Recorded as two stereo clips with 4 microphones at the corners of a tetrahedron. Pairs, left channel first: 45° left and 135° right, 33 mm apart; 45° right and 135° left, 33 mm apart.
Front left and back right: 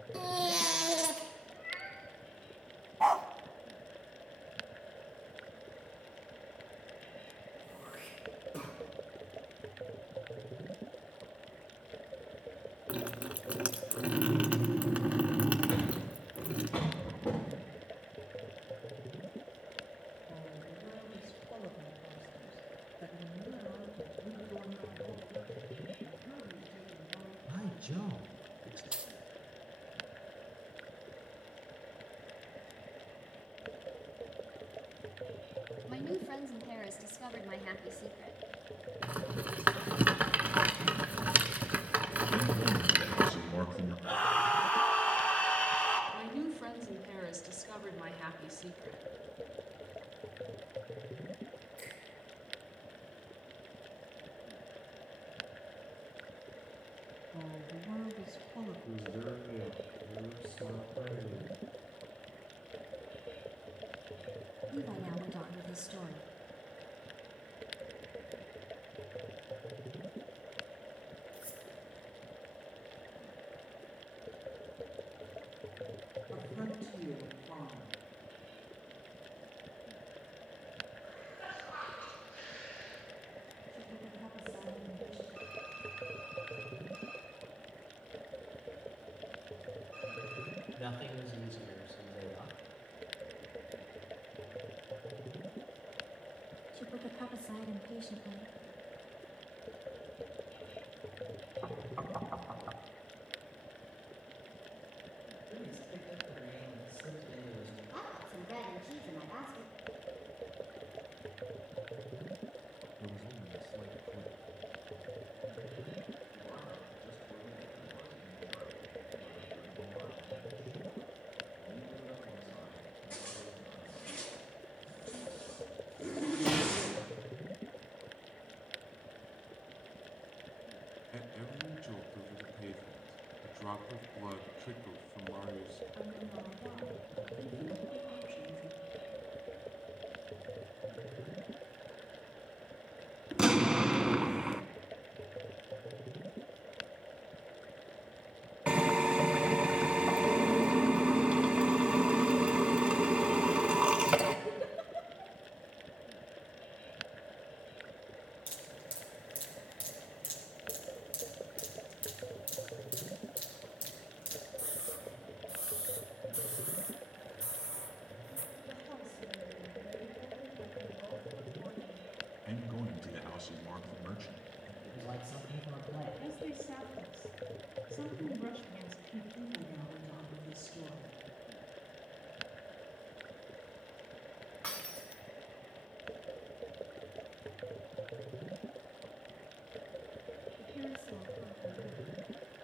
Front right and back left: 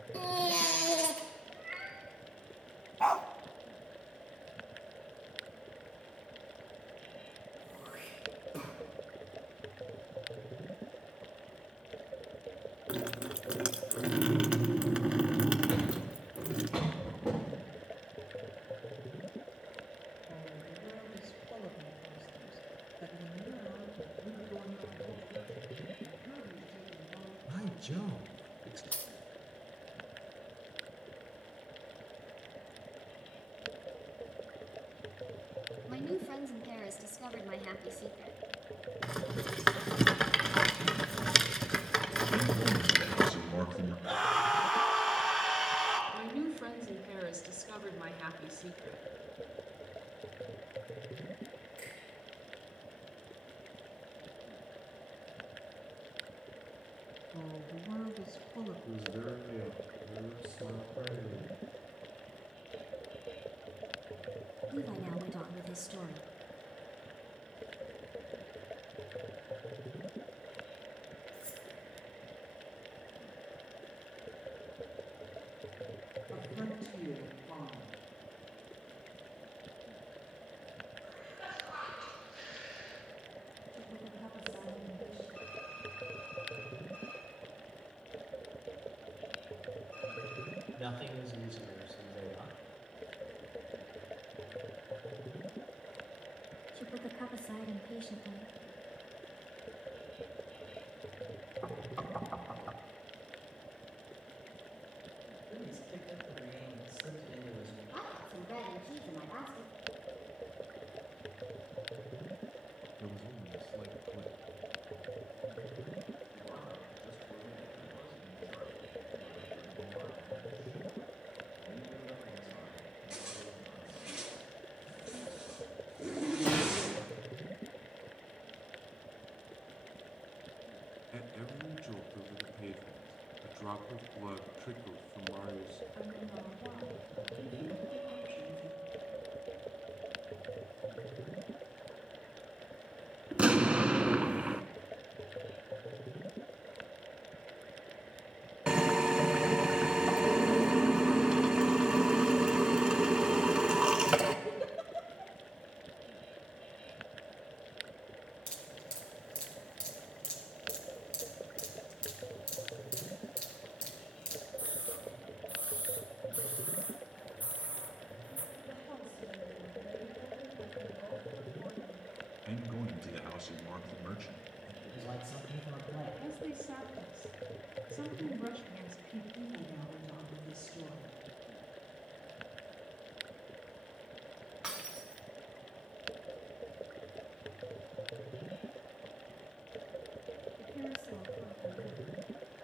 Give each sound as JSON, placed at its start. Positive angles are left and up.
{"t": 0.1, "sound": "a baby crying", "azimuth_deg": -60, "distance_m": 1.6}
{"t": 1.5, "sound": "a cat meowing", "azimuth_deg": 75, "distance_m": 3.5}
{"t": 3.0, "sound": "a dog barking", "azimuth_deg": -75, "distance_m": 0.6}
{"t": 7.6, "sound": "throat clearing", "azimuth_deg": 25, "distance_m": 7.0}
{"t": 12.9, "sound": "dripping", "azimuth_deg": -170, "distance_m": 0.7}
{"t": 15.7, "sound": "a thud", "azimuth_deg": 50, "distance_m": 9.0}
{"t": 20.3, "sound": "a woman speaking", "azimuth_deg": 20, "distance_m": 3.0}
{"t": 24.2, "sound": "a man speaking", "azimuth_deg": 50, "distance_m": 4.5}
{"t": 27.5, "sound": "a man speaking", "azimuth_deg": -145, "distance_m": 2.0}
{"t": 28.9, "sound": "a dropped coin", "azimuth_deg": -75, "distance_m": 0.8}
{"t": 35.9, "sound": "a woman speaking", "azimuth_deg": 25, "distance_m": 1.1}
{"t": 39.0, "sound": "a rattle", "azimuth_deg": -120, "distance_m": 0.5}
{"t": 42.3, "sound": "a man speaking", "azimuth_deg": 60, "distance_m": 2.5}
{"t": 44.0, "sound": "a scream", "azimuth_deg": 60, "distance_m": 1.8}
{"t": 46.1, "sound": "a woman speaking", "azimuth_deg": 155, "distance_m": 1.3}
{"t": 51.8, "sound": "a finger snap", "azimuth_deg": 15, "distance_m": 8.5}
{"t": 57.3, "sound": "a woman speaking", "azimuth_deg": -60, "distance_m": 1.1}
{"t": 58.9, "sound": "a man speaking", "azimuth_deg": 85, "distance_m": 4.0}
{"t": 64.7, "sound": "a woman speaking", "azimuth_deg": -130, "distance_m": 1.2}
{"t": 71.3, "sound": "cutlery clinking", "azimuth_deg": 15, "distance_m": 3.0}
{"t": 76.3, "sound": "a woman speaking", "azimuth_deg": 15, "distance_m": 6.5}
{"t": 81.0, "sound": "a cough", "azimuth_deg": 35, "distance_m": 9.0}
{"t": 83.7, "sound": "a woman speaking", "azimuth_deg": -25, "distance_m": 3.5}
{"t": 85.3, "sound": "typing on a keyboard", "azimuth_deg": 0, "distance_m": 8.5}
{"t": 90.8, "sound": "a man speaking", "azimuth_deg": 70, "distance_m": 5.0}
{"t": 96.7, "sound": "a woman speaking", "azimuth_deg": 0, "distance_m": 2.5}
{"t": 101.6, "sound": "knocking", "azimuth_deg": -100, "distance_m": 1.6}
{"t": 105.5, "sound": "a man speaking", "azimuth_deg": 65, "distance_m": 8.5}
{"t": 107.9, "sound": "a woman speaking", "azimuth_deg": -25, "distance_m": 3.5}
{"t": 113.0, "sound": "a man speaking", "azimuth_deg": -30, "distance_m": 1.0}
{"t": 116.3, "sound": "a man speaking", "azimuth_deg": 50, "distance_m": 5.0}
{"t": 123.1, "sound": "a zipper", "azimuth_deg": 70, "distance_m": 2.5}
{"t": 126.5, "sound": "a gunshot", "azimuth_deg": -15, "distance_m": 4.0}
{"t": 131.1, "sound": "a man speaking", "azimuth_deg": 100, "distance_m": 1.5}
{"t": 135.9, "sound": "a woman speaking", "azimuth_deg": -10, "distance_m": 7.5}
{"t": 137.7, "sound": "a guitar", "azimuth_deg": 100, "distance_m": 1.6}
{"t": 143.3, "sound": "an explosion", "azimuth_deg": 160, "distance_m": 0.6}
{"t": 148.7, "sound": "a drill", "azimuth_deg": -175, "distance_m": 0.9}
{"t": 154.4, "sound": "a giggle", "azimuth_deg": 50, "distance_m": 3.0}
{"t": 158.5, "sound": "dripping", "azimuth_deg": 10, "distance_m": 2.5}
{"t": 164.5, "sound": "a scream", "azimuth_deg": -25, "distance_m": 5.0}
{"t": 168.6, "sound": "a woman speaking", "azimuth_deg": -25, "distance_m": 6.0}
{"t": 172.4, "sound": "a man speaking", "azimuth_deg": 85, "distance_m": 1.6}
{"t": 174.8, "sound": "a man speaking", "azimuth_deg": 30, "distance_m": 4.0}
{"t": 176.2, "sound": "a woman speaking", "azimuth_deg": 85, "distance_m": 3.5}
{"t": 179.3, "sound": "a woman speaking", "azimuth_deg": 15, "distance_m": 8.0}
{"t": 184.6, "sound": "breaking glass", "azimuth_deg": 65, "distance_m": 3.5}
{"t": 190.6, "sound": "a woman speaking", "azimuth_deg": 10, "distance_m": 3.0}